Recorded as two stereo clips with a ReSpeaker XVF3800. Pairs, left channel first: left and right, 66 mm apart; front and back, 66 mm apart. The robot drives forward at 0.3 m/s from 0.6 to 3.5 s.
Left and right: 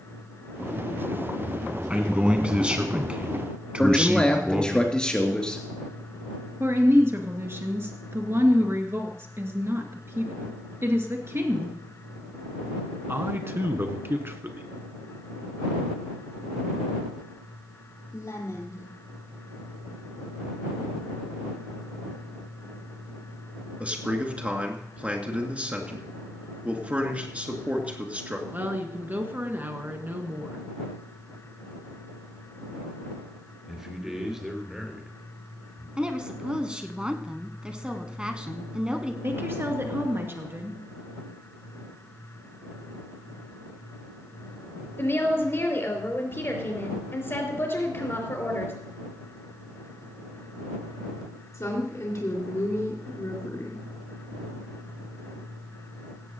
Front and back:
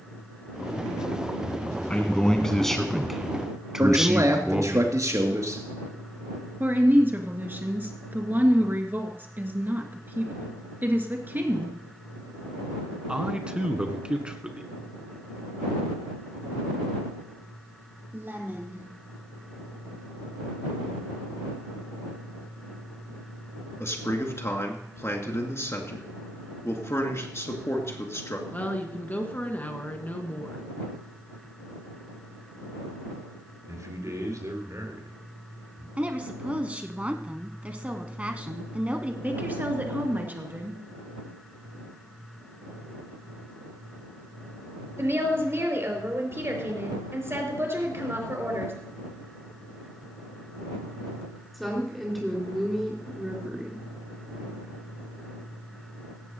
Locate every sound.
1.9 s a man speaking: 45° right, 1.1 m; by 4.8 s 110° right, 1.0 m
3.8 s a man speaking: 165° left, 2.5 m
6.6 s a woman speaking: 130° right, 2 m
13.1 s a man speaking: 115° right, 1.4 m
18.1 s a woman speaking: 125° left, 5 m
23.8 s a man speaking: 30° right, 2 m
28.5 s a woman speaking: 50° right, 1.7 m
33.7 s a man speaking: 170° right, 3 m
36.0 s a woman speaking: 145° right, 1.1 m
39.2 s a woman speaking: 125° right, 2 m
45.0 s a woman speaking: 135° left, 3.5 m
51.5 s a woman speaking: 90° left, 2.5 m